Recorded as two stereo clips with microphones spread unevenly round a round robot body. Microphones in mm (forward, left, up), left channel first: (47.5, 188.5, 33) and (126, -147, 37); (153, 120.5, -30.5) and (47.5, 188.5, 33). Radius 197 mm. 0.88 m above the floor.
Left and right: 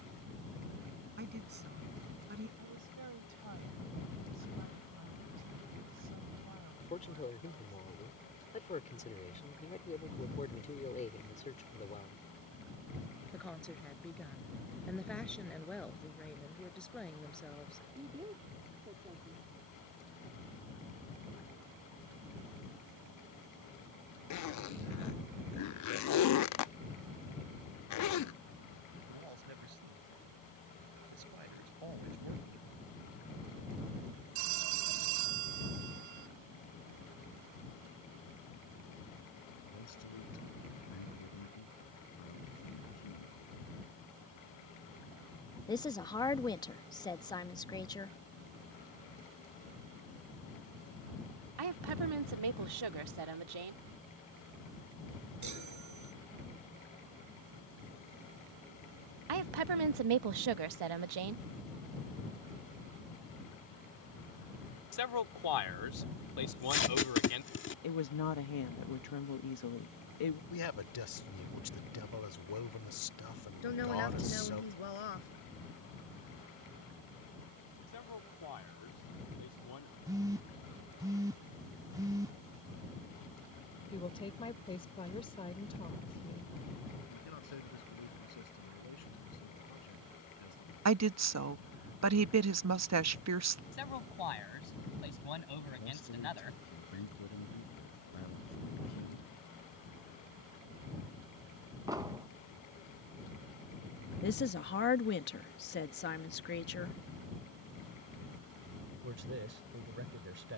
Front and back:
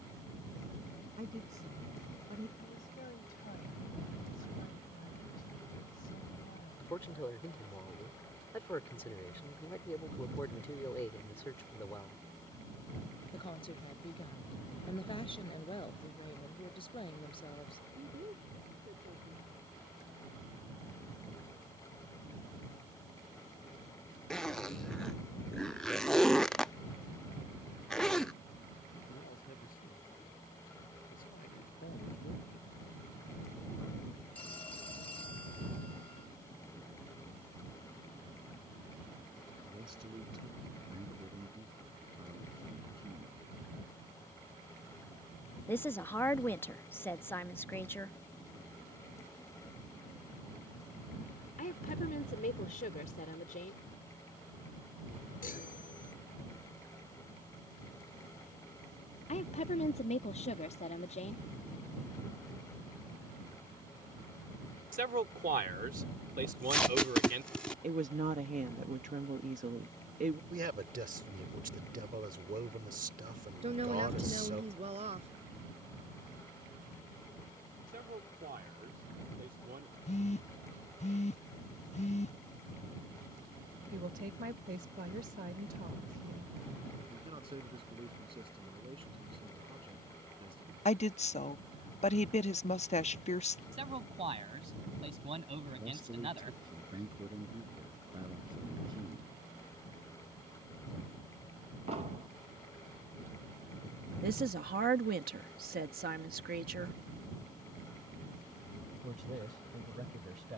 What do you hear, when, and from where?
1.2 s a woman speaking: 145° right
2.6 s a woman speaking: 45° right
6.8 s a man speaking: 35° left
13.3 s a woman speaking: 15° left
17.9 s a woman speaking: 155° right
24.3 s a zipper: 60° left
29.1 s a man speaking: 80° right
34.4 s a phone ringing: 115° right
39.6 s a man speaking: 100° left
45.7 s a woman speaking: 25° left
51.6 s a woman speaking: 70° right
55.4 s a chime: 40° right
59.3 s a woman speaking: 65° right
64.9 s a man speaking: 135° left
66.4 s tape being pulled: 45° left
67.8 s a woman speaking: 110° left
70.5 s a man speaking: 135° left
73.6 s a woman speaking: 115° left
77.9 s a man speaking: 140° left
80.1 s a phone buzzing: 5° left
83.9 s a woman speaking: straight behind
87.1 s a man speaking: 105° left
90.8 s a woman speaking: 30° right
93.7 s a man speaking: 115° left
95.7 s a man speaking: 95° left
101.9 s an explosion: 150° right
104.2 s a woman speaking: 160° left
109.0 s a man speaking: 140° right